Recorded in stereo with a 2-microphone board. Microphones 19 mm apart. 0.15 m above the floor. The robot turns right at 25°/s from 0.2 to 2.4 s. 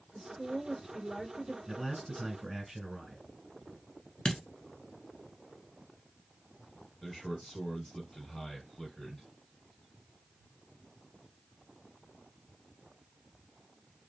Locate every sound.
0.1 s a woman speaking: 35° right, 1.7 m; by 1.6 s straight ahead, 1.7 m
1.7 s a man speaking: 10° right (ahead or behind), 1.7 m; by 3.2 s 20° right (ahead or behind), 1.7 m
4.2 s a dropped coin: 45° left (ahead or behind), 0.7 m
7.0 s a man speaking: 25° left (ahead or behind), 1.4 m